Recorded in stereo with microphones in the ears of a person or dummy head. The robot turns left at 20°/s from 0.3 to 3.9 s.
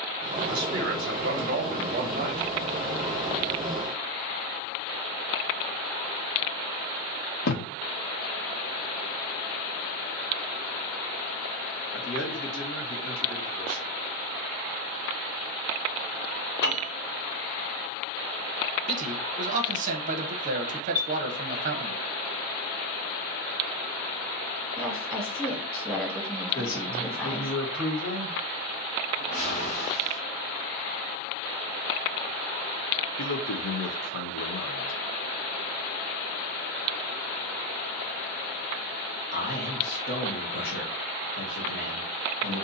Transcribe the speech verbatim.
The spirits have done it all in one night. At the end of the dinner, he entered into this. Bitty was often sent by the bricklayer to fetch water from the fountain. Yes, I see it, she added, looking intently into his eyes. Is it your approval? He looked at him with kindling eyes. I am Stone Crusher, answered the man, and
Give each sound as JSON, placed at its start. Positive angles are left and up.
{"t": 0.5, "sound": "a man speaking", "azimuth_deg": -100, "distance_m": 1.0}
{"t": 7.5, "sound": "a thud", "side_deg": 55, "distance_m": 0.8}
{"t": 11.9, "sound": "a man speaking", "side_deg": 70, "distance_m": 1.8}
{"t": 16.6, "sound": "a piano", "side_deg": 55, "distance_m": 1.7}
{"t": 18.9, "sound": "a man speaking", "side_deg": -40, "distance_m": 0.6}
{"t": 20.9, "sound": "a chime", "side_deg": 35, "distance_m": 0.9}
{"t": 24.8, "sound": "a woman speaking", "side_deg": 5, "distance_m": 1.2}
{"t": 26.5, "sound": "a man speaking", "side_deg": 70, "distance_m": 1.6}
{"t": 29.1, "sound": "a whoosh", "side_deg": 35, "distance_m": 1.5}
{"t": 33.2, "sound": "a man speaking", "side_deg": 60, "distance_m": 0.7}
{"t": 39.3, "sound": "a man speaking", "side_deg": 45, "distance_m": 1.1}